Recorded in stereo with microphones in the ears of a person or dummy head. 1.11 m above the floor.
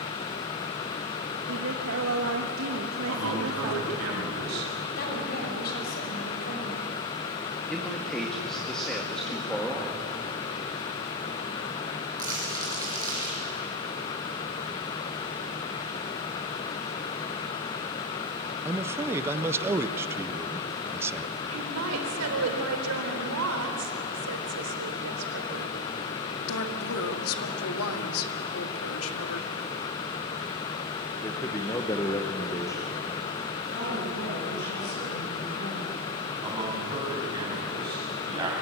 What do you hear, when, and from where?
1.5 s a woman speaking: 65° right (ahead or behind), 1.4 m
3.1 s a man speaking: 90° right, 5.5 m
5.0 s a woman speaking: 55° left (ahead or behind), 6 m
7.7 s a man speaking: 5° left (ahead or behind), 1.8 m
12.2 s crumpling: 15° right (ahead or behind), 5 m
18.6 s a man speaking: 10° right (ahead or behind), 0.7 m
21.5 s a woman speaking: 80° right, 3.5 m
26.4 s a woman speaking: 80° left, 1.8 m
31.2 s a man speaking: 15° left (ahead or behind), 1.2 m
33.7 s a woman speaking: 60° left (ahead or behind), 8.5 m
36.4 s a man speaking: 20° right (ahead or behind), 6 m